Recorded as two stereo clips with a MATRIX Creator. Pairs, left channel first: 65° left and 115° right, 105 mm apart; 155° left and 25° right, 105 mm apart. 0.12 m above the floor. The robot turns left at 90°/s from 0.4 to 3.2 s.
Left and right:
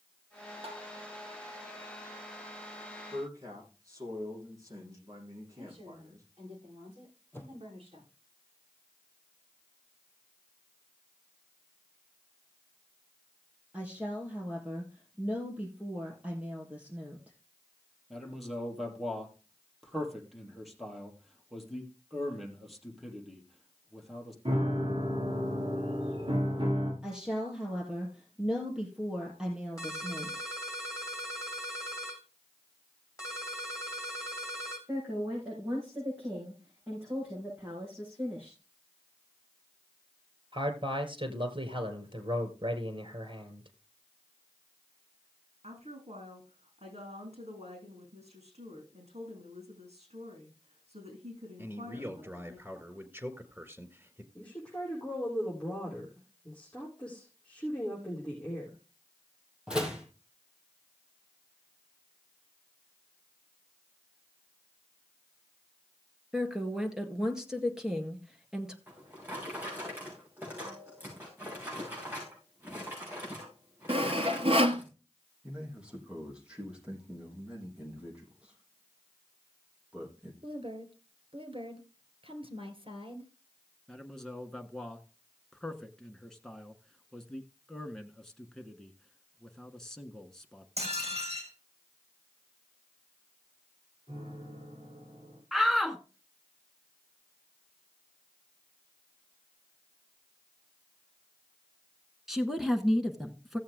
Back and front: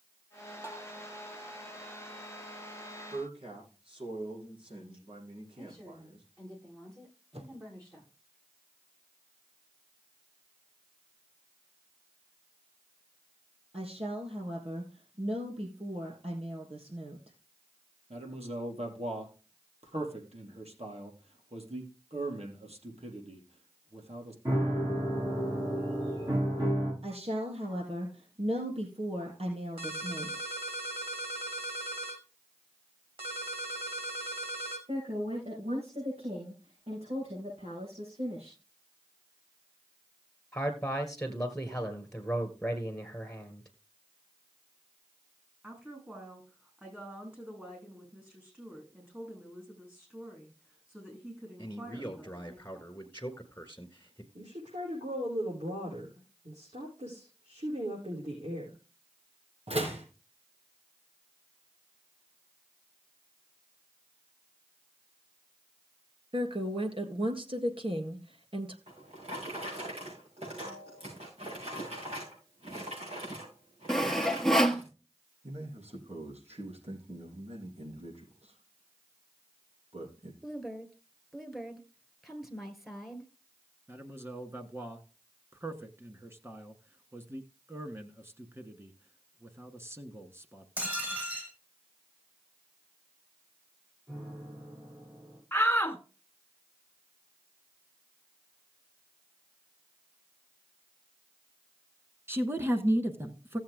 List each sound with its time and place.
0.6 s tapping: 140° right, 3.5 m; by 0.8 s 155° right, 3.5 m
3.1 s a man speaking: 45° right, 6 m; by 6.3 s 55° right, 6 m
5.6 s a woman speaking: 80° right, 10 m
7.3 s a whoosh: straight ahead, 2.5 m
13.7 s a woman speaking: 35° right, 3 m
18.1 s a man speaking: 25° right, 3.5 m
24.4 s a piano: 75° right, 5 m
27.0 s a woman speaking: 30° right, 3 m
29.8 s a ringtone: 10° left, 2.5 m
34.9 s a woman speaking: 45° right, 7 m
40.5 s a man speaking: 120° right, 2.0 m
45.6 s a woman speaking: 95° right, 6.5 m
51.6 s a man speaking: 165° right, 1.5 m
54.4 s a woman speaking: 15° right, 5 m
59.7 s a door slam: 30° right, 3.5 m
66.3 s a woman speaking: 30° right, 2 m
68.9 s a drawer: 40° right, 6.5 m
73.9 s sawing: 115° right, 1.1 m
75.4 s a man speaking: 35° right, 4.5 m
80.4 s a woman speaking: 110° right, 2.5 m
83.9 s a man speaking: 10° right, 1.3 m
90.8 s dishes clattering: 100° right, 4 m
94.1 s a piano: 85° right, 8 m
95.5 s a shout: 155° left, 1.1 m
102.3 s a woman speaking: 30° right, 1.1 m